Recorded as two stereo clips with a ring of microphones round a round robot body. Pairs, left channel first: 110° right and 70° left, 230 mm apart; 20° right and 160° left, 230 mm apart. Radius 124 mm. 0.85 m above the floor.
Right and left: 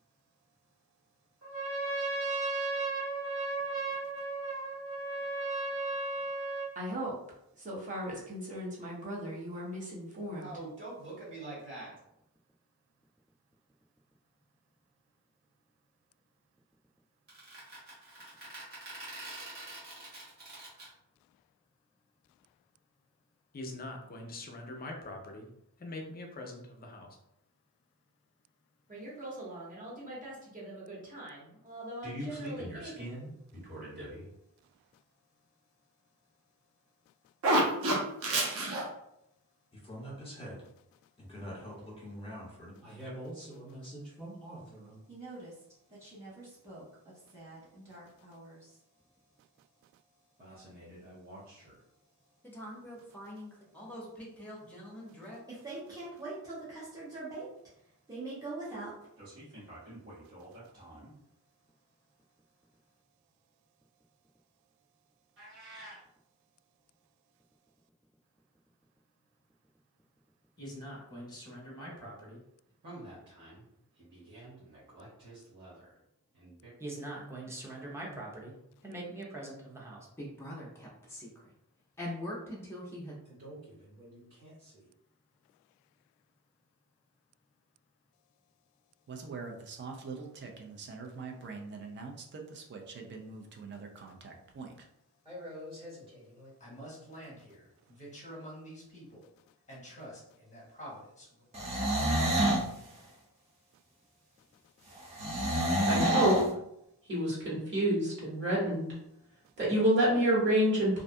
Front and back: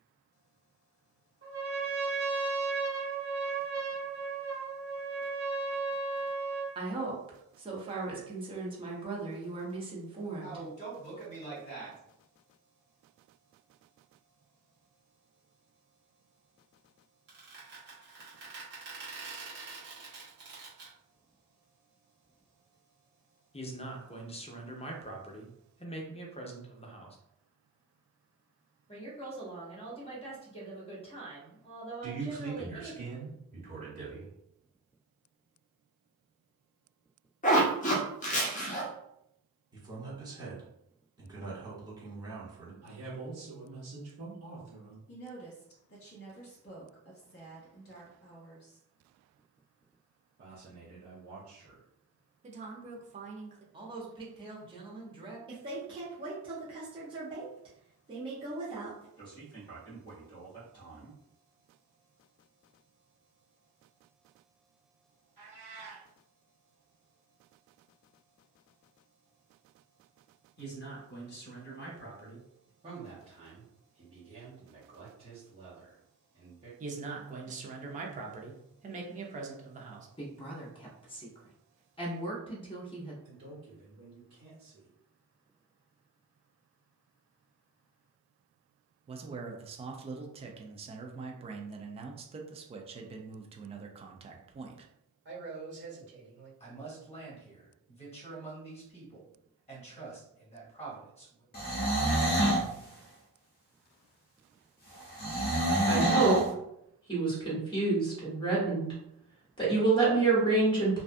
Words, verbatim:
I hope, so far as concerns my brother, you are misinformed. Oh, don't look at me like that. He is not going to surrender my property and make me a present of the house. Bring your girls along, and I'll do my best to give them a good time. Although do I'm you sleep in your skin? Retorted Debbie. He flung up his head and could not help looking round for it. I have also a message from Arthur. He noticed that she never spoke of sad and dark hours. Fascinated, I watched her. The dawn broke fine and clear. All those pigtailed gentlemen dread. If they can't wait till the custards are baked, they may go without. Does he think I can wait all that time? He is not going to surrender my property. From that time, he began to neglect his leather. And Big he is not going to surrender my property and make me a present of the house. Big Brother kept the secret and worked until he had... And don't give in when you can't see. Was aware of the soft little tick in the center of my brain that announced that the switch had been moved to another contact point. I rose hesitatingly. I must land here, venture among these people, and trust in that Providence. I hope he was confused and reddened, that you will let me arrange and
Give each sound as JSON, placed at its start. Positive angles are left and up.
{"t": 1.4, "sound": "a trumpet", "azimuth_deg": 100, "distance_m": 1.8}
{"t": 6.8, "sound": "a woman speaking", "azimuth_deg": 105, "distance_m": 0.9}
{"t": 10.4, "sound": "a man speaking", "azimuth_deg": 35, "distance_m": 1.8}
{"t": 17.3, "sound": "a squeak", "azimuth_deg": 115, "distance_m": 1.2}
{"t": 23.5, "sound": "a man speaking", "azimuth_deg": -80, "distance_m": 0.5}
{"t": 28.9, "sound": "a woman speaking", "azimuth_deg": 30, "distance_m": 1.1}
{"t": 32.0, "sound": "a man speaking", "azimuth_deg": 105, "distance_m": 1.9}
{"t": 37.4, "sound": "a zipper", "azimuth_deg": 35, "distance_m": 0.5}
{"t": 39.7, "sound": "a man speaking", "azimuth_deg": -150, "distance_m": 1.1}
{"t": 42.8, "sound": "a man speaking", "azimuth_deg": 165, "distance_m": 1.4}
{"t": 45.1, "sound": "a woman speaking", "azimuth_deg": 5, "distance_m": 1.1}
{"t": 50.4, "sound": "a man speaking", "azimuth_deg": 115, "distance_m": 0.8}
{"t": 52.4, "sound": "a woman speaking", "azimuth_deg": 175, "distance_m": 0.6}
{"t": 53.7, "sound": "a man speaking", "azimuth_deg": 170, "distance_m": 0.9}
{"t": 55.5, "sound": "a woman speaking", "azimuth_deg": 120, "distance_m": 0.8}
{"t": 59.2, "sound": "a man speaking", "azimuth_deg": 45, "distance_m": 1.2}
{"t": 65.4, "sound": "a cat meowing", "azimuth_deg": 100, "distance_m": 1.5}
{"t": 70.6, "sound": "a man speaking", "azimuth_deg": -45, "distance_m": 0.9}
{"t": 72.8, "sound": "a man speaking", "azimuth_deg": 95, "distance_m": 1.1}
{"t": 76.8, "sound": "a man speaking", "azimuth_deg": 140, "distance_m": 0.7}
{"t": 80.2, "sound": "a woman speaking", "azimuth_deg": -50, "distance_m": 0.6}
{"t": 83.2, "sound": "a man speaking", "azimuth_deg": 110, "distance_m": 1.7}
{"t": 89.1, "sound": "a man speaking", "azimuth_deg": 95, "distance_m": 0.5}
{"t": 95.2, "sound": "a man speaking", "azimuth_deg": 130, "distance_m": 1.6}
{"t": 96.6, "sound": "a man speaking", "azimuth_deg": -70, "distance_m": 1.0}
{"t": 101.5, "sound": "snoring", "azimuth_deg": 10, "distance_m": 0.5}
{"t": 105.9, "sound": "a woman speaking", "azimuth_deg": 40, "distance_m": 1.4}